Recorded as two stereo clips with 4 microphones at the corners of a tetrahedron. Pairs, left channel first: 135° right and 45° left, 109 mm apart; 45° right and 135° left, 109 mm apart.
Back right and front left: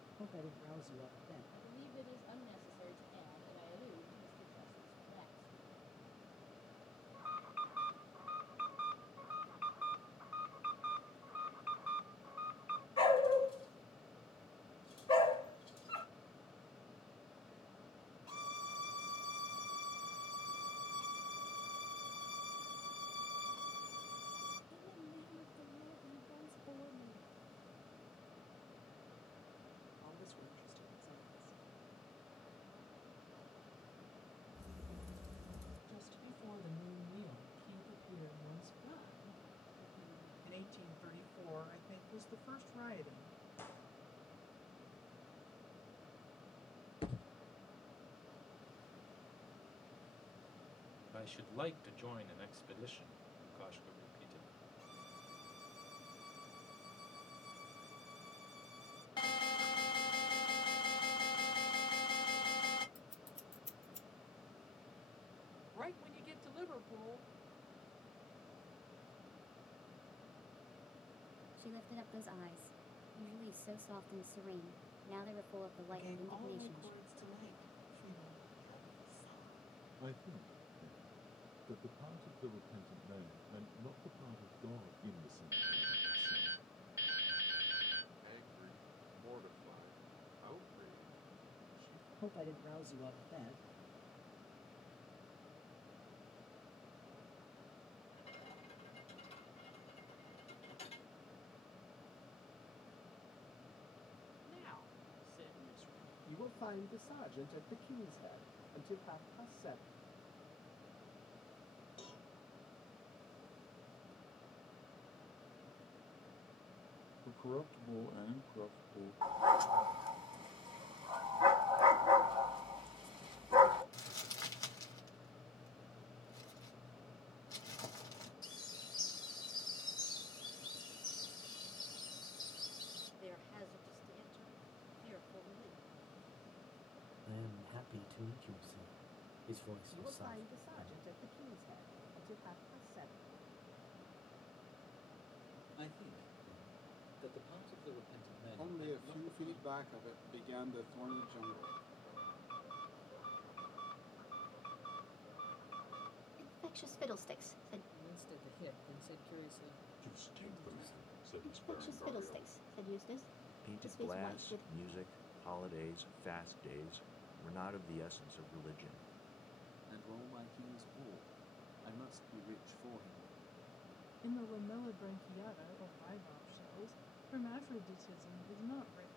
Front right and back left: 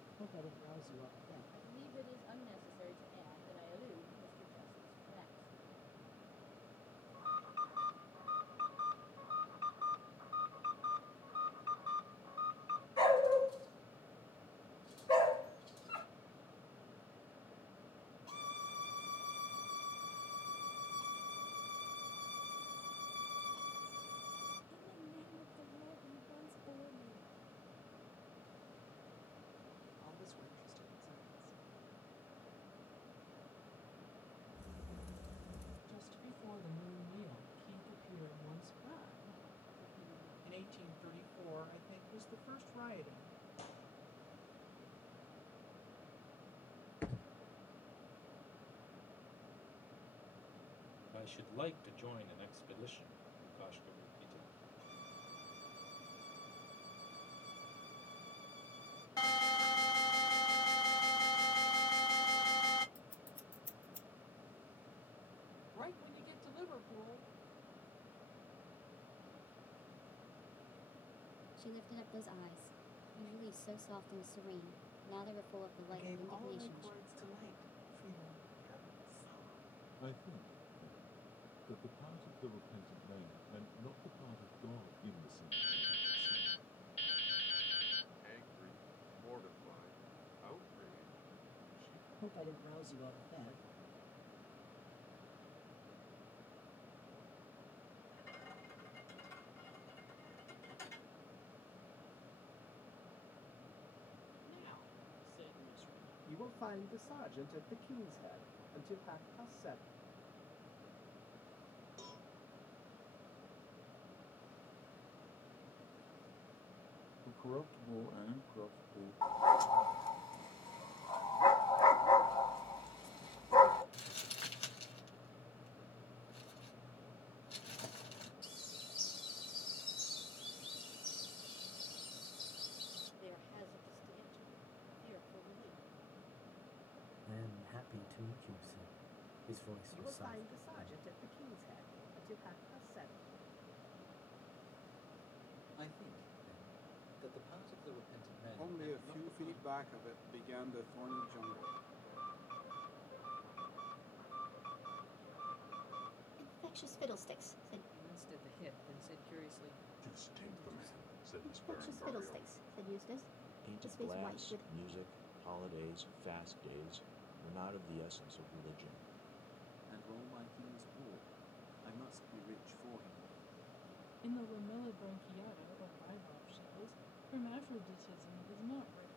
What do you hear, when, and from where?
0.2 s a man speaking: 40° right, 0.6 m
1.5 s a woman speaking: 120° right, 1.2 m
7.1 s an alarm: 110° left, 1.6 m
13.0 s a dog barking: 95° right, 3 m
18.3 s a violin: 95° left, 1.3 m
24.7 s a woman speaking: 85° right, 1.5 m
30.0 s a woman speaking: 105° right, 2.5 m
34.5 s a crack: 15° right, 1.7 m
35.9 s a woman speaking: 95° right, 3 m
38.8 s a woman speaking: 100° right, 1.5 m
40.4 s a woman speaking: 70° right, 2 m
43.6 s a gunshot: 65° right, 0.9 m
47.0 s a thud: 120° right, 1.7 m
51.1 s a man speaking: 50° right, 1.3 m
54.8 s a violin: 45° right, 1.7 m
59.2 s an alarm: 95° right, 2 m
63.0 s scissors: 125° right, 2 m
65.8 s a woman speaking: 35° right, 0.8 m
71.6 s a woman speaking: 20° right, 0.9 m
75.9 s a woman speaking: 120° right, 2.5 m
80.0 s a man speaking: 5° right, 0.6 m
85.5 s dripping: 20° right, 1.3 m
88.2 s a man speaking: 30° left, 1.2 m
92.2 s a man speaking: 60° right, 1.5 m
98.1 s a rattle: 110° right, 2.5 m
104.5 s a woman speaking: 50° right, 1.6 m
106.3 s a man speaking: 95° right, 1.1 m
112.0 s a cowbell: 165° right, 1.0 m
117.2 s a man speaking: 90° right, 0.9 m
119.2 s a dog barking: straight ahead, 2 m
123.9 s crumpling: 75° right, 2.5 m
128.4 s a bird: 85° right, 2.0 m
133.2 s a man speaking: 50° right, 1.4 m
137.3 s a man speaking: 75° left, 1.2 m
139.9 s a man speaking: 40° left, 0.6 m
145.8 s a man speaking: 100° right, 3 m
148.6 s a man speaking: 70° left, 1.0 m
151.0 s an alarm: 95° right, 2.5 m
156.4 s a woman speaking: 55° right, 1.1 m
157.9 s a man speaking: 145° right, 0.7 m
160.0 s a man speaking: 100° right, 3 m
161.4 s a woman speaking: 155° right, 0.7 m
163.6 s a man speaking: 155° left, 0.6 m
169.9 s a man speaking: 85° left, 0.8 m
174.2 s a woman speaking: 75° right, 0.9 m